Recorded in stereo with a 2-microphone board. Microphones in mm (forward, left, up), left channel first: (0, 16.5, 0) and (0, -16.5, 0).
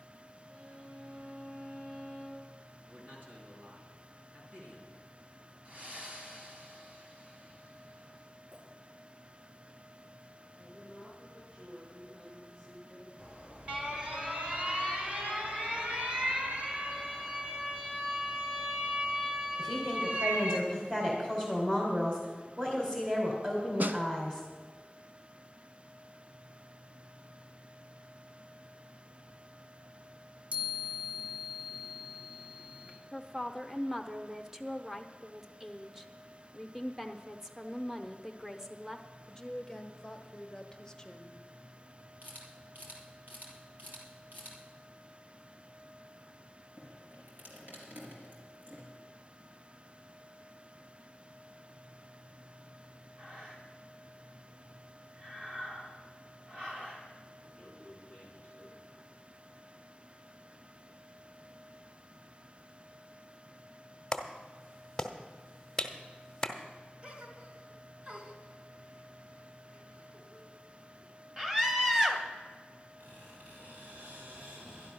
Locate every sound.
0.5 s a violin: 55° right (ahead or behind), 4.5 m
2.9 s a man speaking: 65° right (ahead or behind), 4 m
5.7 s breathing: 40° right (ahead or behind), 1.5 m
8.5 s a clink: 65° right (ahead or behind), 7.5 m
10.6 s a woman speaking: 35° right (ahead or behind), 6 m
13.2 s an alarm: 40° right (ahead or behind), 1.8 m
19.6 s a woman speaking: 30° right (ahead or behind), 2.5 m
23.8 s a snare drum: 65° right (ahead or behind), 0.5 m
30.5 s a chime: 50° right (ahead or behind), 1.4 m
33.1 s a woman speaking: 10° right (ahead or behind), 0.9 m
39.3 s a woman speaking: 20° left (ahead or behind), 1.0 m
42.2 s a camera shutter: 65° right (ahead or behind), 3 m
46.8 s dripping: 85° right, 3.5 m
53.2 s breathing: 35° right (ahead or behind), 2.0 m
57.4 s a man speaking: 65° right (ahead or behind), 7 m
64.1 s a clap: 15° left (ahead or behind), 1.1 m
67.0 s a gasp: 40° right (ahead or behind), 1.9 m
71.4 s a scream: 20° right (ahead or behind), 1.8 m
73.0 s a squeak: 75° right (ahead or behind), 6 m